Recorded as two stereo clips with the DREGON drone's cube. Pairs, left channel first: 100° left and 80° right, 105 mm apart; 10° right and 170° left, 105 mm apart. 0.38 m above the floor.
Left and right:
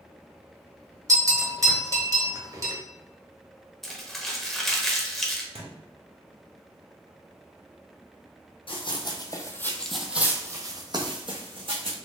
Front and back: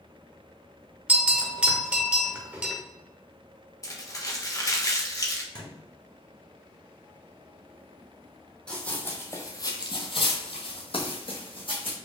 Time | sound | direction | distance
1.1 | a bell | 115° right | 0.9 m
3.8 | crumpling | 15° left | 0.6 m
5.5 | a thud | 60° right | 1.7 m
8.7 | running footsteps | 70° left | 1.0 m